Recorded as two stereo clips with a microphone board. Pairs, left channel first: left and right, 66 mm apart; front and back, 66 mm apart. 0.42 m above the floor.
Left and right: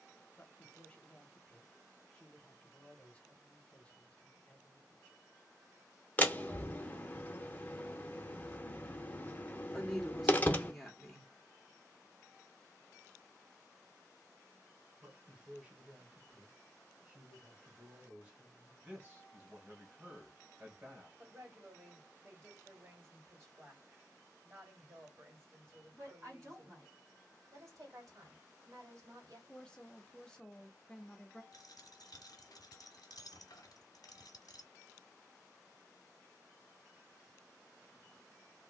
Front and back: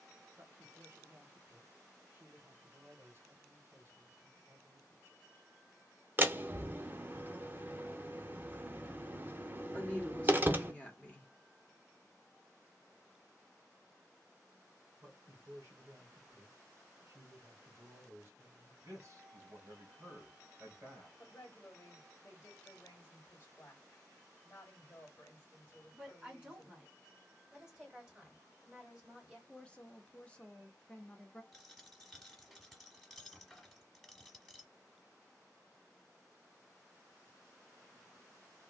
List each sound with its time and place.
0.4 s a man speaking: 155° left, 0.9 m
6.2 s a door slam: 145° left, 0.6 m
9.7 s a woman speaking: straight ahead, 1.3 m
15.0 s a man speaking: 155° right, 2 m
18.8 s a man speaking: 145° right, 1.9 m
21.2 s a woman speaking: 50° right, 1.7 m
25.9 s a woman speaking: 115° right, 2.5 m
27.5 s a woman speaking: 110° right, 3 m
29.5 s a woman speaking: 30° left, 0.8 m
31.5 s a dropped coin: 85° left, 0.9 m